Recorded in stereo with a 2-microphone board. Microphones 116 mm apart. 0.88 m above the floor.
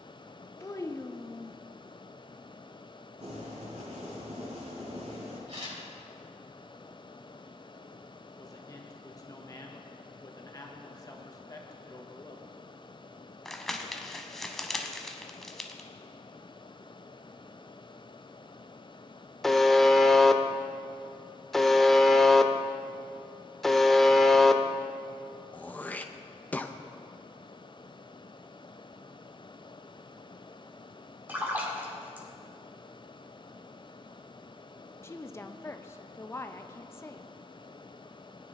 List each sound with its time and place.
0.6 s a child speaking: 25° left (ahead or behind), 0.6 m
3.2 s boiling: 75° right (ahead or behind), 5.5 m
5.5 s a camera shutter: 70° right (ahead or behind), 4 m
8.4 s a man speaking: 30° left (ahead or behind), 1.1 m
13.4 s crumpling: centre (ahead or behind), 0.9 m
19.4 s a buzzer: 5° left (ahead or behind), 0.6 m
25.5 s throat clearing: 15° left (ahead or behind), 0.5 m
31.3 s a splash: 20° right (ahead or behind), 1.6 m
35.0 s a woman speaking: 20° left (ahead or behind), 0.6 m